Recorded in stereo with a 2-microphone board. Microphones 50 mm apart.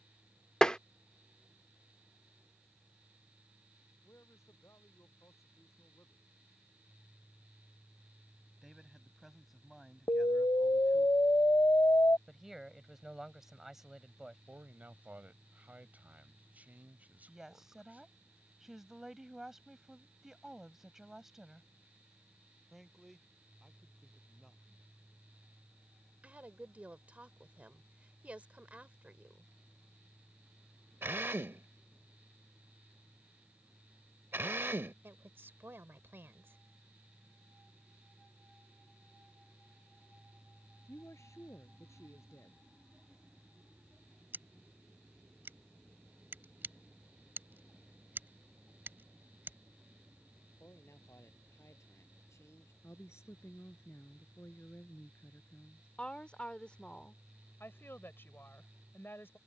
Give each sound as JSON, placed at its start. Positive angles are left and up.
{"t": 0.6, "sound": "tapping", "side_deg": 15}
{"t": 4.0, "sound": "a man speaking", "side_deg": 85}
{"t": 8.6, "sound": "a man speaking", "side_deg": -5}
{"t": 10.1, "sound": "an explosion", "side_deg": 70}
{"t": 12.3, "sound": "a man speaking", "side_deg": -10}
{"t": 14.5, "sound": "a man speaking", "side_deg": -35}
{"t": 17.3, "sound": "a woman speaking", "side_deg": -5}
{"t": 22.7, "sound": "a man speaking", "side_deg": 0}
{"t": 26.2, "sound": "a woman speaking", "side_deg": -30}
{"t": 31.0, "sound": "a drill", "side_deg": -50}
{"t": 35.0, "sound": "a woman speaking", "side_deg": -50}
{"t": 40.9, "sound": "a woman speaking", "side_deg": 75}
{"t": 44.3, "sound": "scissors", "side_deg": -45}
{"t": 50.6, "sound": "a man speaking", "side_deg": 70}
{"t": 52.8, "sound": "a woman speaking", "side_deg": 65}
{"t": 56.0, "sound": "a woman speaking", "side_deg": 20}
{"t": 57.6, "sound": "a woman speaking", "side_deg": 50}